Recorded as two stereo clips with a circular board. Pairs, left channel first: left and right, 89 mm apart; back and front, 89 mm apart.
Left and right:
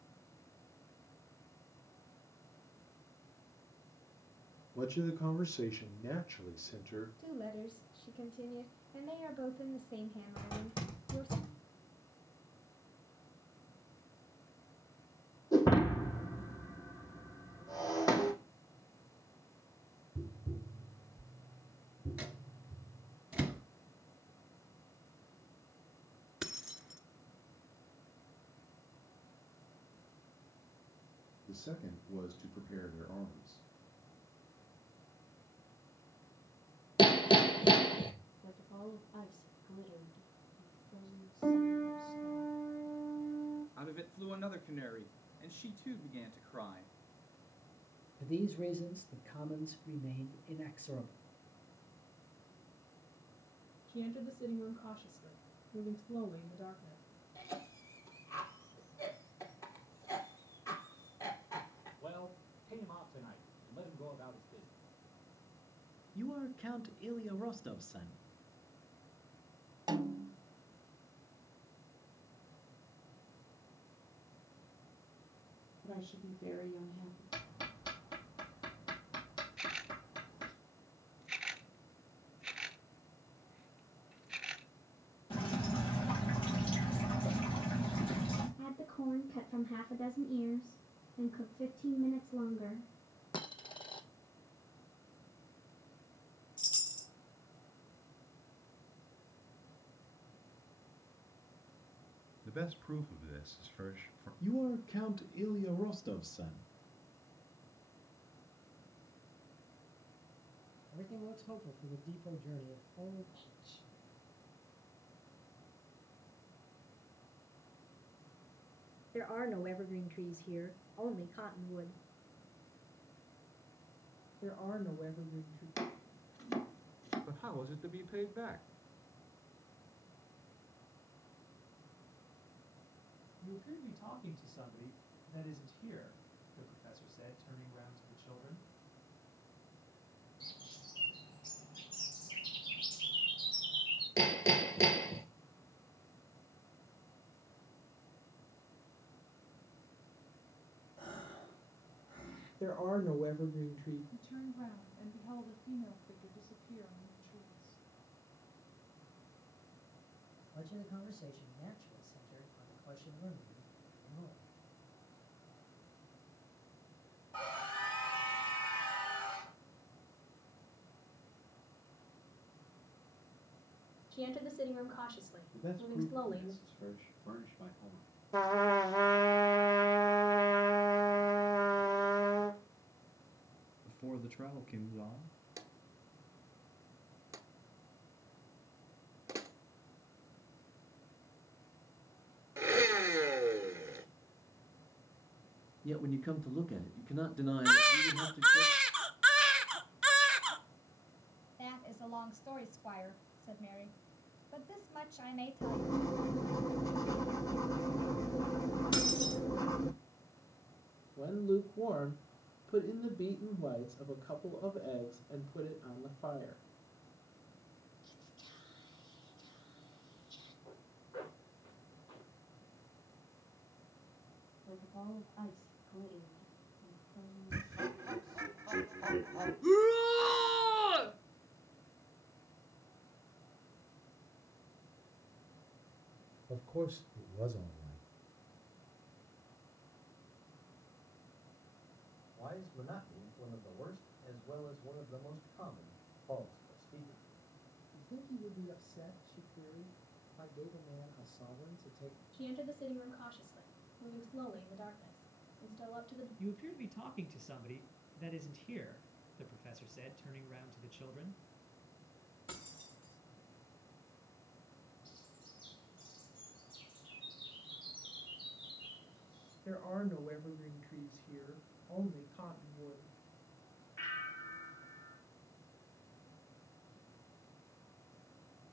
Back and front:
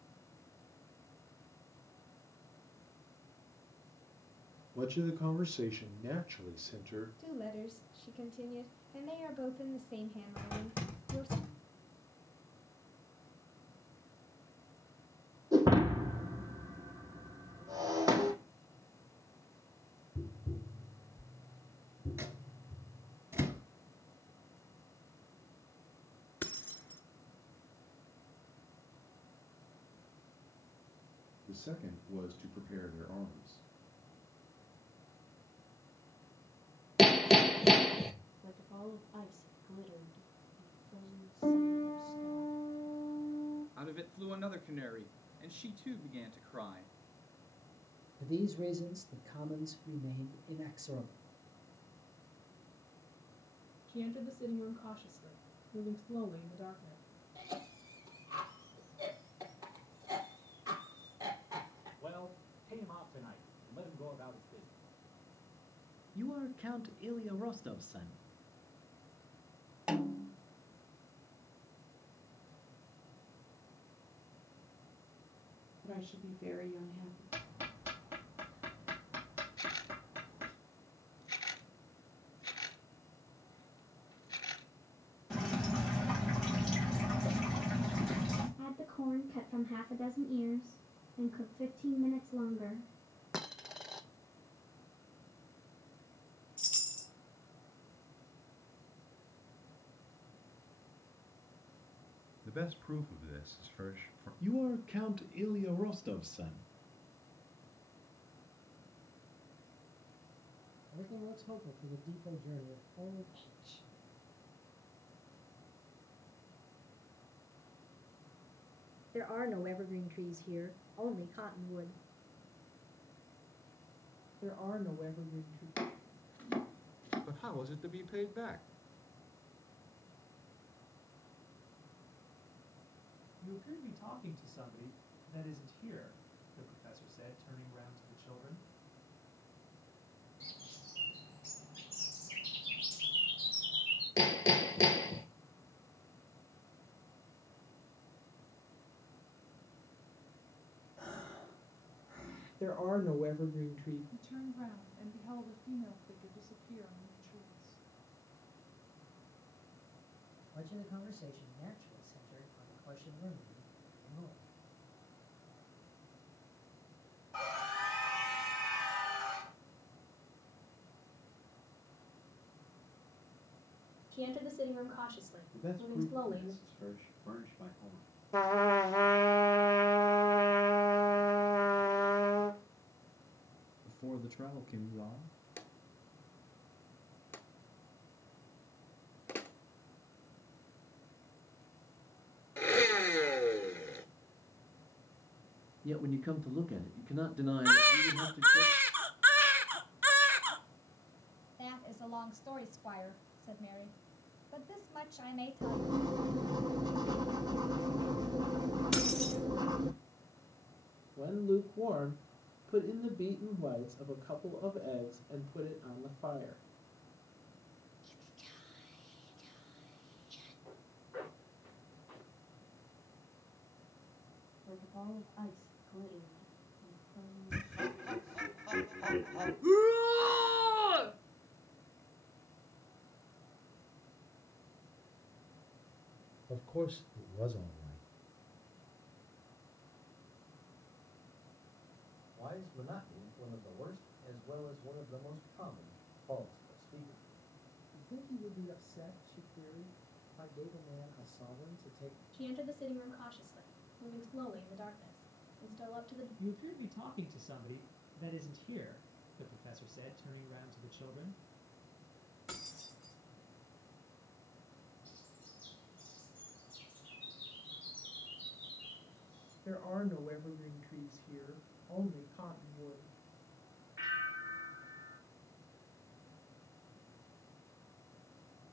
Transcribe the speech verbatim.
Much of the conversation naturally centered. Two letters, she continued, and they are both in the same handwriting. You'll see. The second was to prepare their arms. Like a ball of ice glittered the frozen sky. Out of it flew another canary, and she too began to cry. For these reasons, the Commons remained inexorable. She entered the sitting room cautiously, moving slowly in the darkness. Well, pay him off tonight, and let him go about his business. You are Count Ilya Rostov's son. But I should be very unhappy. Add the corn cut from half a dozen ears, and cook fifteen minutes longer. The best proof of this is fresh from... You are Count Ilya Rostov's son. Everything looks hopeful for the depot journey of old H. There are no evergreen trees here, only cottonwood. There are no evergreen trees. But how is it to be paid back? You appear to be talking to somebody that isn't here, the professor said, turning round to the children. There are no evergreen trees. He turned round and beheld a female figure disappear among the trees. Much of the conversation naturally centered on the question remaining coming home. She entered the sitting room cautiously, moving slowly. The best proof is furnished by Homer. Before the travel comes on. Yet when you come to look at it, you cannot deny that you would have to get... That is a long story, Squire, said Mary. But this much I may tell you. When lukewarm, put in the beaten whites of a couple of eggs and put it on the fire. Like a ball of ice glittered in frozen. Of course, it was all right. Why is monotony one of the worst as well as one of the most common faults of speakers? Do you think he would be upset, she queried, if I gave a man a sovereign to take... She entered the sitting room cautiously, moving slowly in the darkness, and stole up to the... You appear to be talking to somebody that isn't here, the professor said, turning round to the children. There are no evergreen trees here, only cottonwood.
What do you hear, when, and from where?
4.8 s a man speaking: 50° left, 1.7 m
7.2 s a woman speaking: 80° left, 3.5 m
10.4 s a zipper: 110° left, 6.5 m
15.5 s breaking glass: 45° left, 1.7 m
20.1 s tapping: 105° right, 1.2 m
22.2 s a microwave: 25° right, 1.4 m
26.4 s keys jangling: 160° right, 0.8 m
31.5 s a man speaking: 55° left, 2 m
37.0 s hammering: 90° left, 1.1 m
38.4 s a woman speaking: 85° left, 3 m
41.4 s a piano: 170° left, 1.0 m
43.8 s a man speaking: 60° left, 1.4 m
48.2 s a man speaking: 25° left, 2.5 m
53.9 s a woman speaking: 130° left, 3.5 m
57.4 s a cough: 45° left, 3 m
62.0 s a man speaking: 110° left, 4 m
66.2 s a man speaking: 30° left, 1.1 m
69.9 s a snare drum: 75° right, 0.9 m
75.8 s a woman speaking: 105° left, 2.5 m
77.3 s ticking: 60° left, 3.5 m
79.6 s a camera shutter: 170° right, 0.7 m
85.3 s dripping: 90° left, 4.5 m
88.6 s a woman speaking: 85° left, 4 m
93.3 s a dropped coin: 85° left, 0.8 m
96.6 s a chime: 105° left, 3 m
102.5 s a man speaking: 35° right, 1.2 m
104.4 s a man speaking: 75° left, 2.5 m
110.9 s a man speaking: 15° left, 2.5 m
113.3 s whispering: 90° left, 2.5 m
119.1 s a woman speaking: 40° left, 1.9 m
124.4 s a woman speaking: 75° left, 3.5 m
125.8 s chopping: 115° left, 2 m
127.3 s a man speaking: 95° right, 1.1 m
133.4 s a man speaking: 125° left, 3.5 m
140.4 s a bird: 115° left, 5.5 m
144.2 s hammering: 135° left, 1.7 m
151.0 s a gasp: 100° left, 2 m
152.6 s a woman speaking: 120° left, 2.5 m
154.1 s a woman speaking: 95° left, 5.5 m
160.5 s a man speaking: 115° left, 6 m
167.3 s a scream: 90° left, 6.5 m
174.1 s a woman speaking: 55° left, 3.5 m
175.5 s a man speaking: 125° left, 6 m
178.3 s a trumpet: 130° left, 1.1 m
183.8 s a man speaking: 160° left, 1.6 m
185.6 s a drawer: 120° right, 0.8 m
192.6 s a blender: 130° right, 0.9 m
195.8 s a man speaking: 35° left, 1.2 m
197.7 s a baby crying: 25° right, 0.6 m
201.6 s a woman speaking: 140° left, 2 m
205.6 s writing: 40° left, 0.8 m
208.9 s keys jangling: 95° left, 2 m
211.2 s a woman speaking: 55° left, 3 m
218.0 s whispering: 95° left, 2.5 m
220.7 s a zipper: 105° left, 6.5 m
224.7 s a woman speaking: 115° left, 5 m
227.5 s laughter: 75° right, 1.3 m
229.6 s a shout: 5° left, 1.1 m
236.5 s a man speaking: 115° right, 1.2 m
242.4 s a man speaking: 50° left, 3.5 m
247.9 s a man speaking: 130° left, 4 m
252.3 s a woman speaking: 95° left, 4 m
256.4 s a man speaking: 10° left, 1.9 m
262.5 s keys jangling: 90° left, 6 m
265.1 s a bird: 110° left, 4.5 m
269.6 s a woman speaking: 145° left, 1.9 m
274.0 s a bell: 40° left, 2.5 m